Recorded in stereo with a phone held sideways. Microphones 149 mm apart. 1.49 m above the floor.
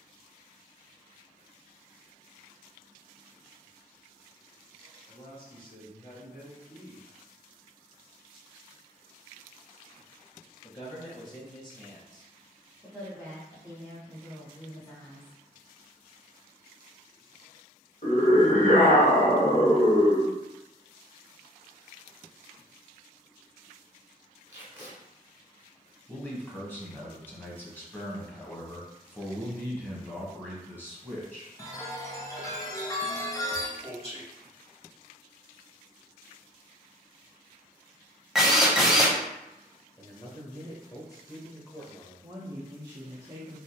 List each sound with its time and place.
5.1 s a man speaking: 75° left (ahead or behind), 1.3 m
10.6 s a man speaking: 30° left (ahead or behind), 1.2 m
12.8 s a woman speaking: centre (ahead or behind), 1.1 m
18.0 s a scream: 50° left (ahead or behind), 0.8 m
24.5 s tape being pulled: 15° right (ahead or behind), 1.2 m
26.1 s a man speaking: 10° left (ahead or behind), 0.9 m
31.6 s a chime: 20° left (ahead or behind), 0.6 m
33.8 s a man speaking: 40° left (ahead or behind), 1.7 m
38.4 s a drill: 5° right (ahead or behind), 0.6 m
40.0 s a man speaking: 20° left (ahead or behind), 0.7 m
42.2 s a woman speaking: 20° right (ahead or behind), 0.6 m